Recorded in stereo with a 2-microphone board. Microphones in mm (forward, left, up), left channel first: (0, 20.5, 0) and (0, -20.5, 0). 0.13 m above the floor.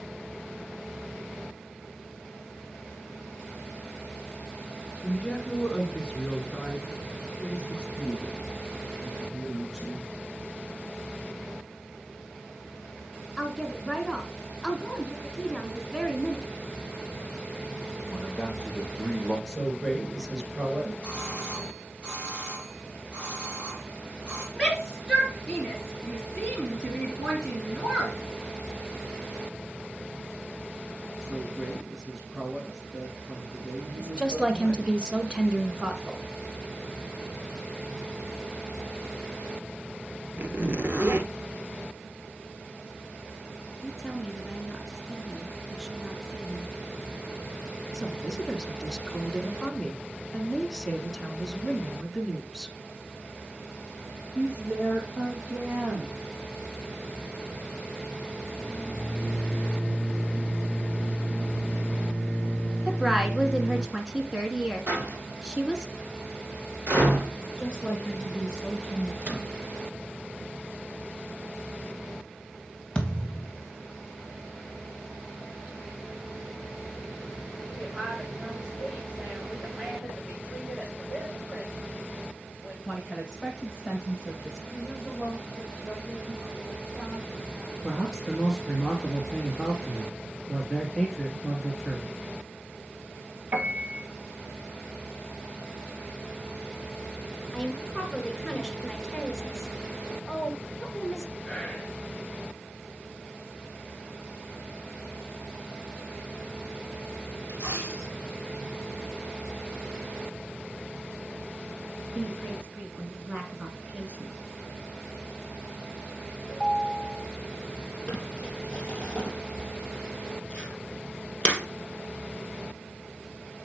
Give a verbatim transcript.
Inviato anche su real time tempo studio. I'll get it right off. I'll go and put the key down this very minute. We're about to get three lots. So great, this is Prella. Mister Penis, you seem to be pointing north. So great, this is Prella. Just like him to be so tender and thoughtful. You tell me that I'm not steaming, I shall not see you. Some visitors have just called in upon me, and they say the town is ringing with the news. He's there again. The bride was in her twenty-third year. She was just like him to be so tender. Like had expected sentence of this. Perhaps the most remarkable thing about them was their hatred of the church. I am properly punished for my carelessness. Oh, what will Miss... He praised free for his lack of occupation.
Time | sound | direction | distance
5.0 | a woman speaking | 25° left (ahead or behind) | 1.7 m
8.0 | a man speaking | centre (ahead or behind) | 4.5 m
13.4 | a woman speaking | centre (ahead or behind) | 1.3 m
18.1 | a man speaking | 10° right (ahead or behind) | 6 m
19.5 | a man speaking | 5° left (ahead or behind) | 2.5 m
21.0 | a doorbell | 25° right (ahead or behind) | 2.5 m
24.6 | a shout | 15° right (ahead or behind) | 2 m
31.2 | a man speaking | centre (ahead or behind) | 5 m
34.0 | a woman speaking | 20° right (ahead or behind) | 1.1 m
40.4 | a zipper | 55° right (ahead or behind) | 1.1 m
43.8 | a woman speaking | 10° right (ahead or behind) | 1.3 m
47.9 | a woman speaking | 10° left (ahead or behind) | 1.0 m
54.4 | a woman speaking | 25° right (ahead or behind) | 4.5 m
58.6 | a microwave | 15° left (ahead or behind) | 2 m
62.9 | a woman speaking | 15° right (ahead or behind) | 1.5 m
64.9 | a door slam | 50° right (ahead or behind) | 3.5 m
67.4 | a woman speaking | 15° left (ahead or behind) | 1.5 m
69.2 | a microwave | 30° right (ahead or behind) | 1.2 m
73.0 | a thud | 10° left (ahead or behind) | 2.5 m
77.7 | a woman speaking | 25° right (ahead or behind) | 6 m
82.8 | a woman speaking | 5° right (ahead or behind) | 6 m
84.7 | a woman speaking | centre (ahead or behind) | 4 m
87.8 | a man speaking | 10° right (ahead or behind) | 1.3 m
93.5 | a piano | 40° right (ahead or behind) | 1.4 m
97.5 | a woman speaking | 10° left (ahead or behind) | 1.6 m
101.5 | whispering | 20° left (ahead or behind) | 2 m
107.5 | a dropped coin | 75° right (ahead or behind) | 3 m
112.2 | a woman speaking | 30° right (ahead or behind) | 1.9 m
116.5 | a ringtone | 5° right (ahead or behind) | 2.5 m
118.1 | crumpling | 25° left (ahead or behind) | 1.9 m